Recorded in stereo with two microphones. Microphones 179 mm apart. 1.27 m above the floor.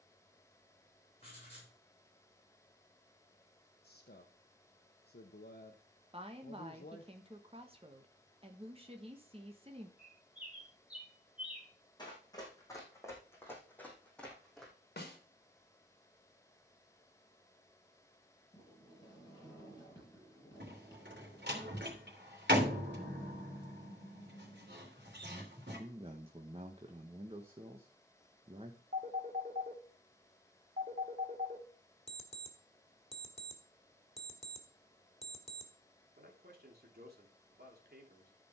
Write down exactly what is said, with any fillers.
stuff. So glad. By and by he life. came to a crossroad, and who should he see sitting? Machine guns were mounted on windowsills, right? When I questioned Sir Joseph about his papers,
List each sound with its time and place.
1.2 s writing: 35° left (ahead or behind), 7 m
3.8 s a man speaking: 55° left (ahead or behind), 1.1 m
6.1 s a woman speaking: 35° right (ahead or behind), 1.3 m
10.0 s a bird: 10° right (ahead or behind), 3 m
12.0 s running footsteps: 25° left (ahead or behind), 4 m; by 14.7 s centre (ahead or behind), 3.5 m
15.0 s a snare drum: 60° left (ahead or behind), 2.5 m
18.5 s a sliding door: 20° left (ahead or behind), 6.5 m
20.6 s a door slam: 75° right (ahead or behind), 3 m
25.7 s a man speaking: 35° right (ahead or behind), 1.2 m
28.9 s a phone ringing: 60° right (ahead or behind), 2.5 m
32.1 s an alarm clock: 35° left (ahead or behind), 1.4 m
36.2 s a man speaking: 60° right (ahead or behind), 3 m